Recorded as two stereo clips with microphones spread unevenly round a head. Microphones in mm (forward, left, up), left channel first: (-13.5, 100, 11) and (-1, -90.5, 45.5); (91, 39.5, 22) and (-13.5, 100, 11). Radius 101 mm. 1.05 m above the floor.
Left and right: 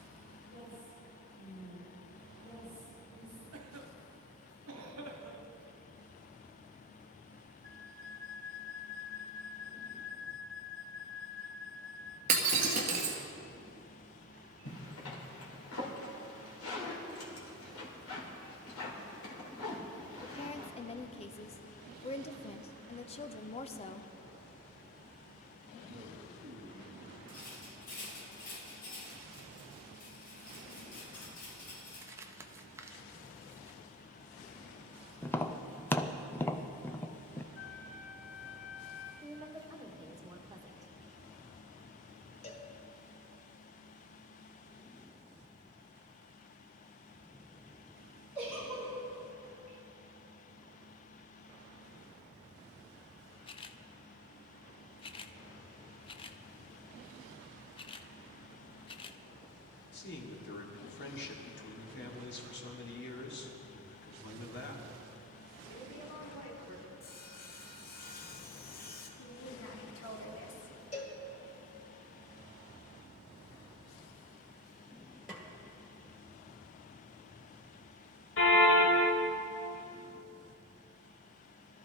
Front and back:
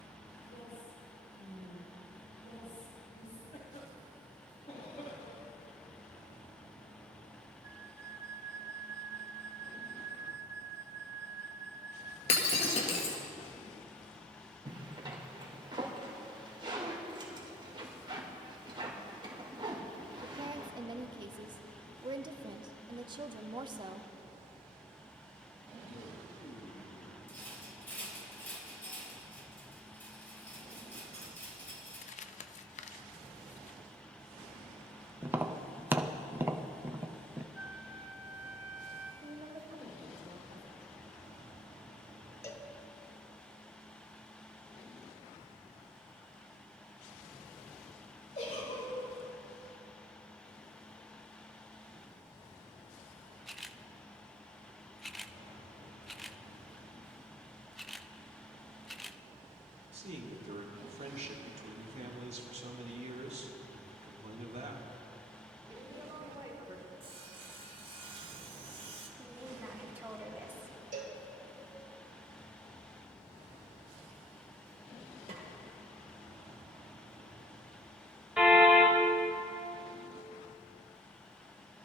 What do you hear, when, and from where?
0.5 s a woman speaking: 20° right, 5.5 m
3.5 s a cough: 90° right, 1.5 m
7.6 s a flute: 80° left, 0.6 m
12.3 s breaking glass: 50° right, 1.7 m
14.7 s a zipper: 100° left, 2.5 m
20.2 s a woman speaking: 125° left, 0.8 m
25.8 s a man speaking: 40° right, 2 m
27.3 s a rattle: 45° left, 5 m
32.0 s crumpling: 10° right, 0.6 m
35.2 s tapping: 125° left, 0.6 m
37.5 s a flute: 70° left, 2 m
39.2 s a woman speaking: 160° right, 1.4 m
42.4 s a cowbell: 30° left, 1.0 m
48.4 s a giggle: straight ahead, 4 m
53.5 s a camera shutter: 65° left, 0.6 m
59.9 s a man speaking: 125° left, 2 m
65.7 s a woman speaking: 90° left, 3 m
67.0 s sawing: 115° left, 1.7 m
69.2 s a woman speaking: 75° left, 2.5 m
70.9 s a cowbell: 150° left, 2.5 m
75.3 s a snare drum: 175° right, 2.0 m
78.4 s a car horn: 65° left, 3 m